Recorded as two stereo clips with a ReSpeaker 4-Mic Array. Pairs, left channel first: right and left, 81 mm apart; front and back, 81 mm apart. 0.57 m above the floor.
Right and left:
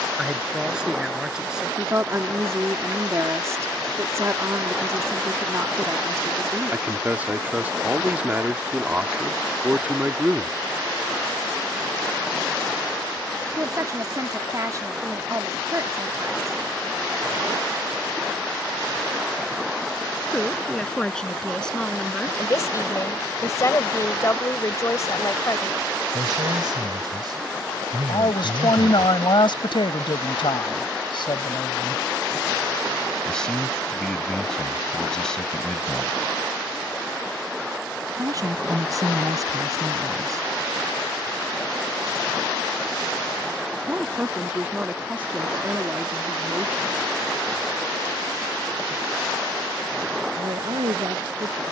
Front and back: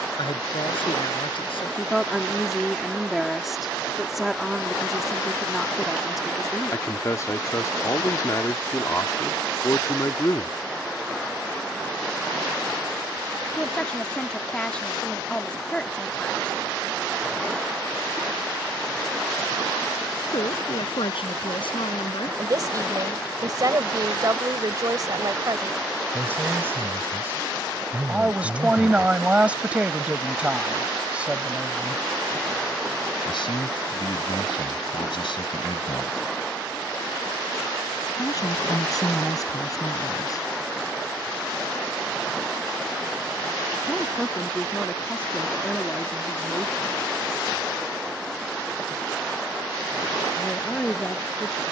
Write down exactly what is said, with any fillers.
I bet he was. So he felt uneasy and embarrassed, but sat on because he simply could not get up and take a I seat. confess I trust all these matters to an oscar or to my groom. He had such an eccentric fashion of being almost hurt sometimes. True, we are fortunate to be a small number. And this evening, instead of being doubly rejoiced at my presence, I was twenty-nine last potato digging time, said the man. He seems to be advancing towards the second egg drop. Cautious to make someone else cast my eyes. John Perkins was not accustomed to analyzing his emotions. My eyes act tricky.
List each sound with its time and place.
0.2 s a man speaking: 10° left
1.8 s a woman speaking: 95° left
6.7 s a man speaking: 30° left
13.6 s a woman speaking: 70° left
20.3 s a woman speaking: 10° right
22.4 s a woman speaking: 140° right
26.1 s a man speaking: 115° left
28.1 s a woman speaking: 105° right
33.2 s a man speaking: 10° right
38.2 s a woman speaking: 45° left
43.9 s a woman speaking: 55° left
50.4 s a woman speaking: 75° left